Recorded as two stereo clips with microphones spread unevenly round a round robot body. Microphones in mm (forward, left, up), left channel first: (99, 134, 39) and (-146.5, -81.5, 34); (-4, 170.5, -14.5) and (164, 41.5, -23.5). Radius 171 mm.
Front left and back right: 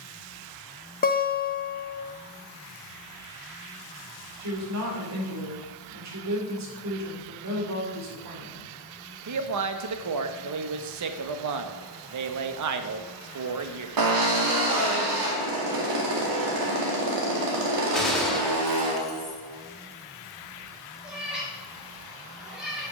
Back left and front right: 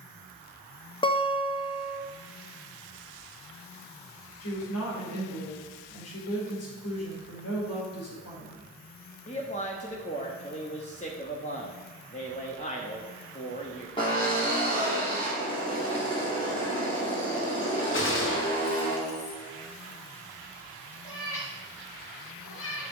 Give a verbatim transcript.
She was not an invalid, and she lived in seclusion with no love disappointment. He applied to the court till he was sick of a bun. They lay idle for years.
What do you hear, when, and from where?
1.0 s a guitar: 90° left, 1.2 m
4.4 s a woman speaking: 175° right, 2.5 m
9.3 s a man speaking: 150° right, 1.0 m
14.0 s a drill: 140° right, 2 m
17.9 s a gunshot: 130° left, 2 m
21.0 s a cat meowing: 135° left, 3.5 m